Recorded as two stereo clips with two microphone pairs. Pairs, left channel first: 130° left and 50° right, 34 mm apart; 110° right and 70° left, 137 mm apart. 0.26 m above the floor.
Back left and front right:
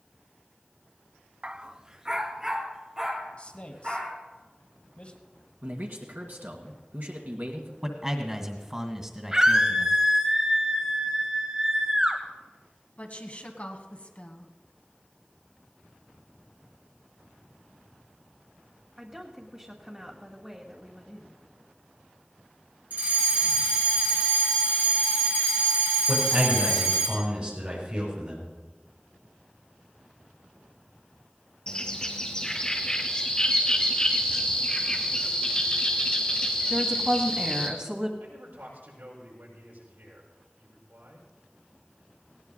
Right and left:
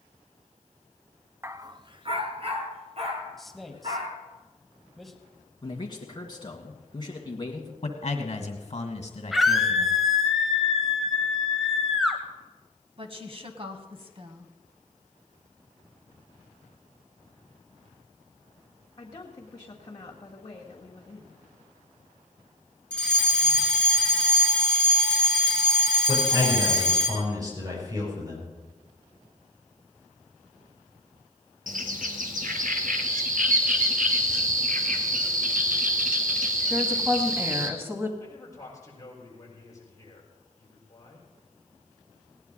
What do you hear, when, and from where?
1.4 s a dog barking: straight ahead, 0.5 m; by 4.2 s 30° left, 4 m
3.4 s a man speaking: 155° left, 1.3 m
5.6 s a man speaking: 60° right, 2 m
7.8 s a man speaking: 120° right, 1.8 m
9.3 s a scream: 15° right, 1.0 m
13.0 s a woman speaking: 95° left, 1.6 m
19.0 s a woman speaking: 100° right, 1.6 m
22.9 s a fire alarm: 30° right, 4.5 m
26.1 s a man speaking: 5° left, 6.5 m
31.7 s a bird: 60° left, 1.5 m
36.7 s a woman speaking: 5° left, 1.9 m
38.2 s a man speaking: 50° right, 6.5 m